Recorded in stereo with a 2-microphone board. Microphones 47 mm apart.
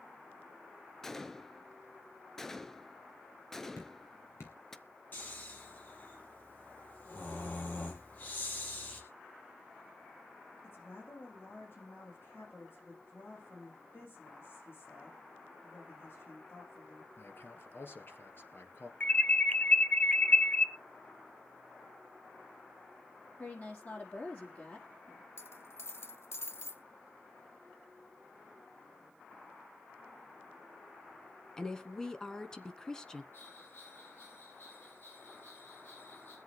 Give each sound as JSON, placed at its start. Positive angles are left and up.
{"t": 1.0, "sound": "a gunshot", "side_deg": 5, "distance_m": 0.5}
{"t": 3.8, "sound": "dripping", "side_deg": 70, "distance_m": 3.0}
{"t": 5.1, "sound": "snoring", "side_deg": 40, "distance_m": 4.0}
{"t": 10.6, "sound": "a woman speaking", "side_deg": 55, "distance_m": 9.0}
{"t": 17.2, "sound": "a man speaking", "side_deg": 50, "distance_m": 2.5}
{"t": 19.0, "sound": "an alarm", "side_deg": 30, "distance_m": 1.2}
{"t": 23.4, "sound": "a woman speaking", "side_deg": 35, "distance_m": 4.0}
{"t": 25.4, "sound": "a dropped coin", "side_deg": 65, "distance_m": 1.2}
{"t": 31.6, "sound": "a woman speaking", "side_deg": 15, "distance_m": 1.1}
{"t": 33.3, "sound": "a bell", "side_deg": 55, "distance_m": 8.0}